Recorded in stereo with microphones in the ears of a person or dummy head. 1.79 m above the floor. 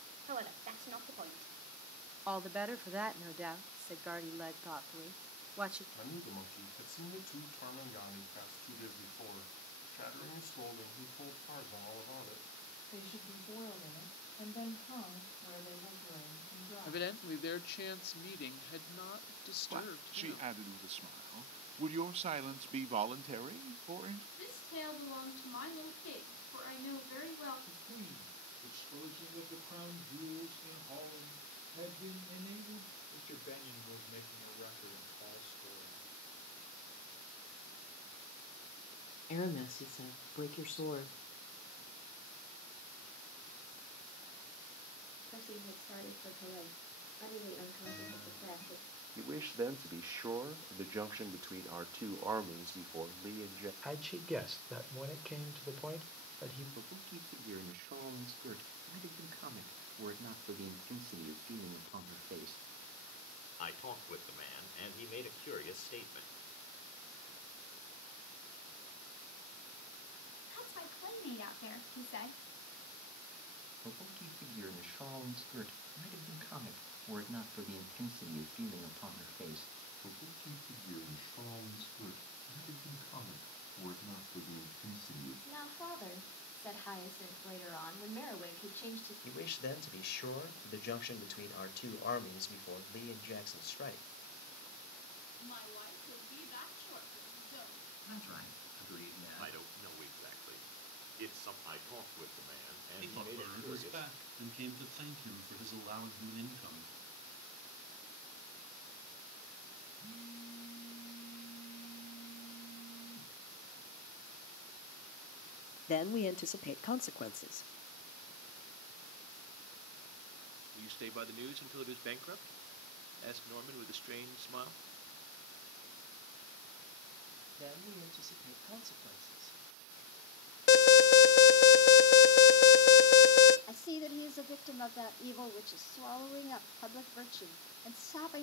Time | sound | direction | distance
0.3 | a woman speaking | 45° right (ahead or behind) | 2.5 m
2.3 | a woman speaking | 5° right (ahead or behind) | 1.1 m
5.9 | a man speaking | 45° left (ahead or behind) | 4 m
12.9 | a woman speaking | 30° left (ahead or behind) | 3 m
16.9 | a woman speaking | 60° left (ahead or behind) | 0.9 m
19.7 | a man speaking | 35° right (ahead or behind) | 0.5 m
24.4 | a woman speaking | 80° left | 5 m
27.7 | a man speaking | 20° right (ahead or behind) | 5 m
33.1 | a man speaking | 45° left (ahead or behind) | 7.5 m
39.3 | a woman speaking | 40° left (ahead or behind) | 1.4 m
45.3 | a woman speaking | 15° left (ahead or behind) | 8.5 m
47.8 | a guitar | 10° left (ahead or behind) | 3 m
49.1 | a man speaking | 15° right (ahead or behind) | 0.9 m
53.8 | a man speaking | 5° right (ahead or behind) | 1.9 m
56.8 | a man speaking | 50° right (ahead or behind) | 1.9 m
63.6 | a man speaking | 45° left (ahead or behind) | 1.7 m
70.5 | a woman speaking | 65° left (ahead or behind) | 3.5 m
73.8 | a man speaking | 5° right (ahead or behind) | 3 m
80.0 | a man speaking | 35° left (ahead or behind) | 4.5 m
85.5 | a woman speaking | 15° left (ahead or behind) | 5 m
89.2 | a man speaking | 65° left (ahead or behind) | 2.5 m
95.4 | a woman speaking | 50° left (ahead or behind) | 8.5 m
98.0 | a man speaking | 90° left | 4.5 m
99.4 | a man speaking | 65° right (ahead or behind) | 1.5 m
101.7 | a man speaking | 15° right (ahead or behind) | 2 m
103.0 | a man speaking | 40° right (ahead or behind) | 3.5 m
110.0 | a phone buzzing | 15° left (ahead or behind) | 3.5 m
115.9 | a man speaking | 40° left (ahead or behind) | 0.6 m
120.8 | a man speaking | 65° right (ahead or behind) | 0.9 m
127.6 | a man speaking | 20° right (ahead or behind) | 3 m
130.7 | an alarm | 50° left (ahead or behind) | 1.0 m
133.7 | a woman speaking | 30° left (ahead or behind) | 1.1 m